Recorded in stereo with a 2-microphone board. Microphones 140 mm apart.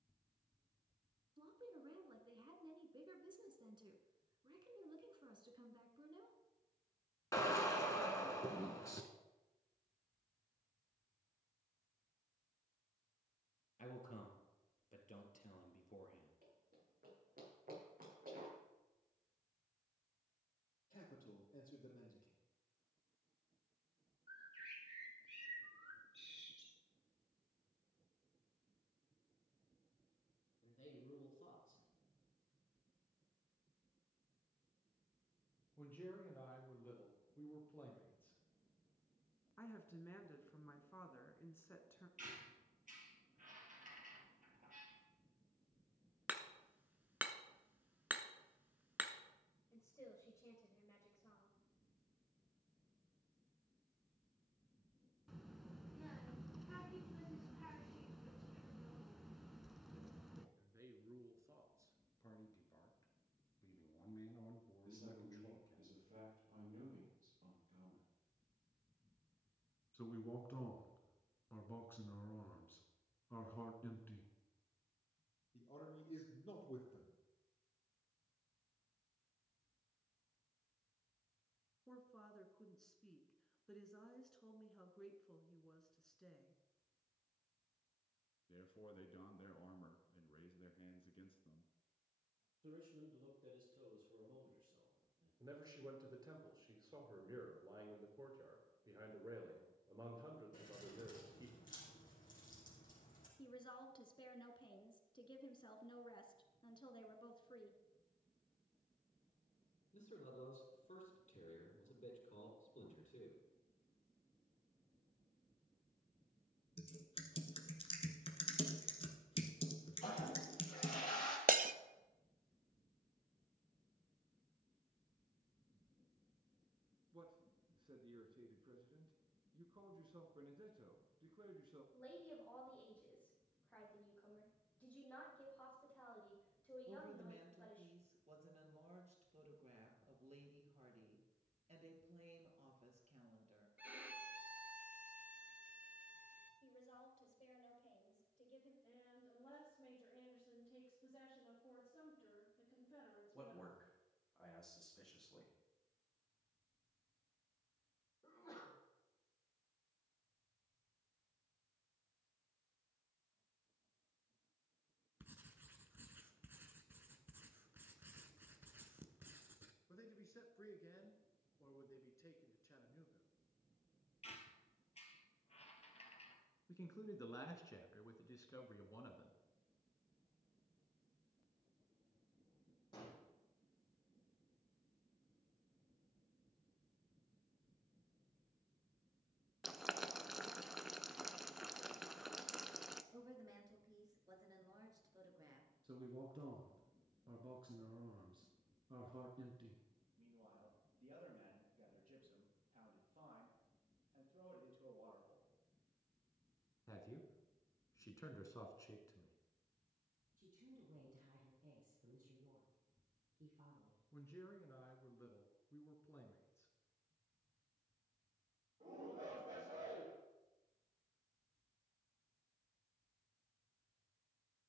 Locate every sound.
1.4 s a woman speaking: 35° right (ahead or behind), 1.6 m
7.3 s a drill: 25° left (ahead or behind), 1.5 m
13.8 s a man speaking: 65° left (ahead or behind), 2.5 m
16.4 s running footsteps: 85° right, 5.5 m; by 18.6 s 70° right (ahead or behind), 7.5 m
20.9 s a man speaking: 70° left (ahead or behind), 4.5 m
24.3 s a bird: 40° right (ahead or behind), 3 m
30.6 s a man speaking: 60° left (ahead or behind), 4.5 m
35.8 s a man speaking: 15° left (ahead or behind), 3.5 m
39.6 s a woman speaking: 15° left (ahead or behind), 1.2 m
42.2 s a squeak: 65° right (ahead or behind), 2.5 m
46.3 s hammering: 15° right (ahead or behind), 1.0 m
49.7 s a woman speaking: 20° left (ahead or behind), 2.5 m
55.3 s a child speaking: centre (ahead or behind), 0.9 m
60.6 s a man speaking: 20° right (ahead or behind), 1.5 m
62.2 s a man speaking: 25° left (ahead or behind), 2 m
64.8 s a man speaking: 75° right (ahead or behind), 6 m
69.9 s a man speaking: 15° left (ahead or behind), 1.7 m
75.5 s a man speaking: 45° left (ahead or behind), 3 m
81.9 s a woman speaking: 5° left (ahead or behind), 1.4 m
88.5 s a man speaking: 40° left (ahead or behind), 1.4 m
92.6 s a man speaking: 75° right (ahead or behind), 4.5 m
95.4 s a man speaking: 30° right (ahead or behind), 3 m
100.5 s keys jangling: 65° left (ahead or behind), 4 m
103.4 s a woman speaking: 35° left (ahead or behind), 1.2 m
109.9 s a man speaking: 60° left (ahead or behind), 5 m
116.8 s typing on a keyboard: 40° left (ahead or behind), 1.2 m
120.0 s a toilet flushing: 65° left (ahead or behind), 3.5 m
121.5 s breaking glass: 80° right, 0.6 m
127.1 s a man speaking: 35° right (ahead or behind), 1.3 m
131.9 s a woman speaking: 10° left (ahead or behind), 5.5 m
136.9 s a woman speaking: 50° right (ahead or behind), 3 m
143.8 s a violin: 10° right (ahead or behind), 1.0 m
146.6 s a woman speaking: 55° left (ahead or behind), 4 m
148.8 s a woman speaking: 15° left (ahead or behind), 7 m
153.3 s a man speaking: 5° left (ahead or behind), 5.5 m
158.2 s a sneeze: 25° left (ahead or behind), 5.5 m
165.2 s writing: 15° right (ahead or behind), 0.8 m
169.9 s a man speaking: 20° left (ahead or behind), 1.7 m
174.2 s a squeak: 50° left (ahead or behind), 1.2 m
176.7 s a man speaking: 25° left (ahead or behind), 1.4 m
182.9 s a gunshot: 30° left (ahead or behind), 6 m
189.6 s boiling: centre (ahead or behind), 0.5 m
193.1 s a woman speaking: 25° right (ahead or behind), 2.5 m
195.8 s a man speaking: 35° right (ahead or behind), 1.4 m
200.2 s a man speaking: 65° right (ahead or behind), 5 m
206.9 s a man speaking: 20° left (ahead or behind), 1.4 m
210.4 s a woman speaking: 70° right (ahead or behind), 4 m
214.1 s a man speaking: 20° left (ahead or behind), 1.6 m
218.8 s a shout: 60° right (ahead or behind), 5 m